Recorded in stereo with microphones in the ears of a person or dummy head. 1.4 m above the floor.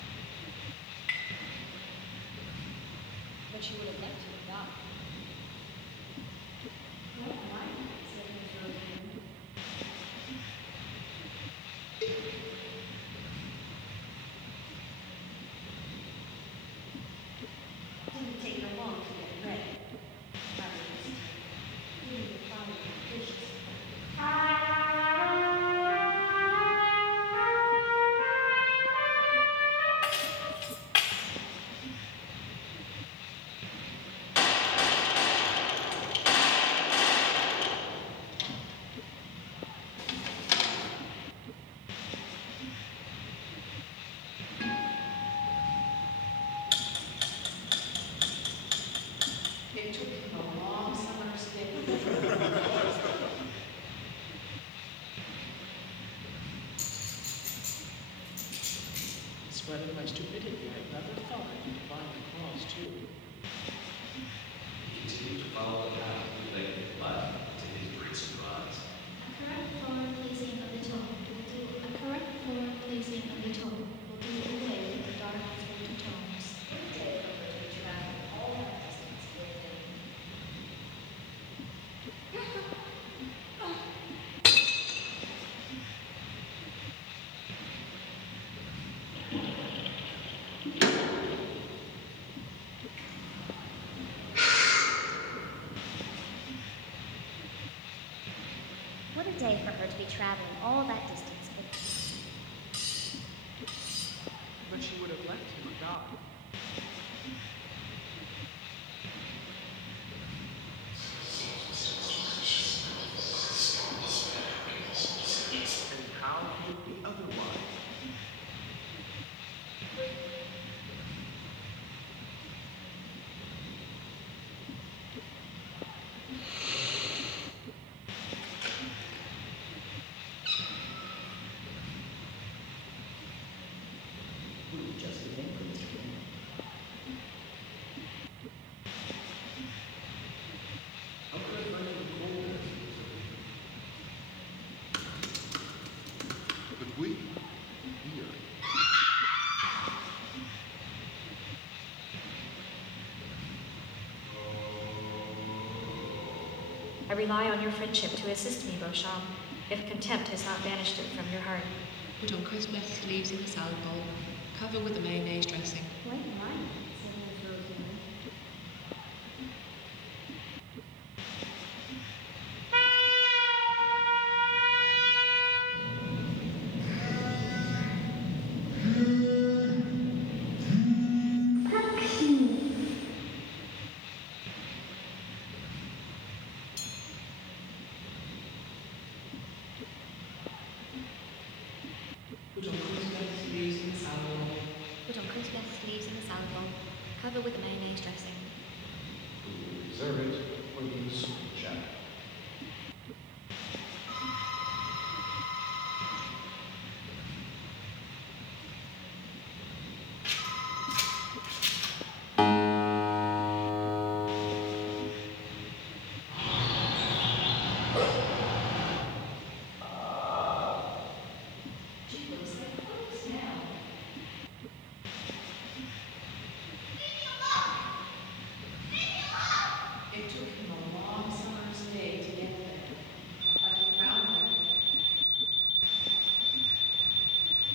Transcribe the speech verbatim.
But she would have liked to have died. I don't mind, said Miss Rosemary. It didn't take her long to get ready. I was doing the fine and dishes. It took him a long summer's day. In spite of my stupidity, I never thought I could find the cause too. He continued to follow the path we laid left to his great surprise. A correct form placing of the toe will do. A correct form placing of the toe will do away with the dark filter tones. Good day for her to travel all that distance with him. What a day for her to be traveling all that distance with him. But she would have left him a dog. And how could it be otherwise? We, here. I rely on your friendship to assist me, Beauchamp, if contempt has not banished it from your heart. Put on crisp lettuce leaves in the salad bowl. Cover with the mayonnaise dressing. White wine, said Miss Rosemary. Put on crisp lettuce leaves in the salad bowl. Put on crisp lettuce leaves in the salad bowl. Cover with the mayonnaise dressing. Reserve it for use with jam. It took him a long summer's day to get there, but he found them.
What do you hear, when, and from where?
1.1 s tapping: 10° right (ahead or behind), 1.9 m
3.5 s a woman speaking: 35° right (ahead or behind), 0.9 m
7.2 s a woman speaking: 65° right (ahead or behind), 1.8 m
12.0 s a cowbell: 10° left (ahead or behind), 1.4 m
18.1 s a woman speaking: 15° right (ahead or behind), 2.5 m
24.2 s a trumpet: 50° right (ahead or behind), 3 m
30.0 s keys jangling: 15° left (ahead or behind), 0.6 m
34.4 s a gunshot: 10° left (ahead or behind), 0.9 m
38.3 s a microwave: 30° left (ahead or behind), 2.5 m
40.0 s a crack: 10° left (ahead or behind), 1.5 m
44.6 s a guitar: 60° right (ahead or behind), 2.5 m
46.7 s ticking: 30° right (ahead or behind), 0.6 m
49.8 s a woman speaking: 65° right (ahead or behind), 3.5 m
51.7 s laughter: 55° left (ahead or behind), 0.5 m
56.8 s a clink: 85° right, 4.5 m
59.4 s a woman speaking: 5° left (ahead or behind), 1.4 m
64.8 s a man speaking: 75° right (ahead or behind), 4.5 m
69.2 s a woman speaking: 85° right, 3.5 m
71.8 s a woman speaking: 10° right (ahead or behind), 3 m
76.7 s a woman speaking: 60° right (ahead or behind), 4 m
82.3 s a gasp: 35° right (ahead or behind), 1.5 m
84.4 s breaking glass: centre (ahead or behind), 1.3 m
89.2 s a splash: 30° left (ahead or behind), 3 m
90.8 s a door slam: 60° right (ahead or behind), 1.1 m
93.0 s breathing: 40° right (ahead or behind), 2.5 m
99.2 s a woman speaking: 65° right (ahead or behind), 0.5 m
101.7 s cutlery clinking: 45° right (ahead or behind), 1.0 m
104.7 s a woman speaking: 65° right (ahead or behind), 0.6 m
110.9 s whispering: 50° right (ahead or behind), 2.5 m
115.9 s a man speaking: 80° right, 1.3 m
120.0 s a flute: 5° left (ahead or behind), 0.8 m
126.3 s snoring: 10° right (ahead or behind), 0.6 m
128.4 s tape being pulled: 25° right (ahead or behind), 1.3 m
130.4 s a cat meowing: 40° right (ahead or behind), 1.0 m
134.7 s a man speaking: 45° right (ahead or behind), 0.9 m
141.3 s a man speaking: 50° right (ahead or behind), 2.0 m
144.9 s typing on a keyboard: 55° right (ahead or behind), 0.6 m
146.8 s a man speaking: 10° right (ahead or behind), 0.6 m
148.6 s a scream: 35° right (ahead or behind), 2 m
154.2 s singing: 25° right (ahead or behind), 3.5 m
157.1 s a woman speaking: 5° right (ahead or behind), 1.0 m
162.2 s a woman speaking: 45° left (ahead or behind), 1.3 m
166.0 s a woman speaking: 55° right (ahead or behind), 0.7 m
172.7 s a trumpet: 40° right (ahead or behind), 0.7 m
175.7 s a phone buzzing: 30° right (ahead or behind), 3 m
181.6 s a child speaking: 50° right (ahead or behind), 1.0 m
186.8 s a chime: 5° right (ahead or behind), 1.6 m
192.6 s a woman speaking: 60° right (ahead or behind), 3.5 m
195.1 s a woman speaking: 75° right (ahead or behind), 0.8 m
199.4 s a man speaking: 25° right (ahead or behind), 2 m
204.1 s a phone ringing: 65° right (ahead or behind), 1.7 m
210.2 s scissors: 15° right (ahead or behind), 1.3 m
212.4 s a guitar: centre (ahead or behind), 1.6 m
216.3 s a bird: 35° right (ahead or behind), 3 m
217.9 s a dog barking: 20° right (ahead or behind), 2 m
219.8 s breathing: 10° left (ahead or behind), 1.0 m
222.1 s a woman speaking: 55° right (ahead or behind), 3 m
227.0 s a shout: 65° right (ahead or behind), 4 m
230.1 s a woman speaking: 80° right, 4 m
233.4 s an alarm: 50° right (ahead or behind), 1.7 m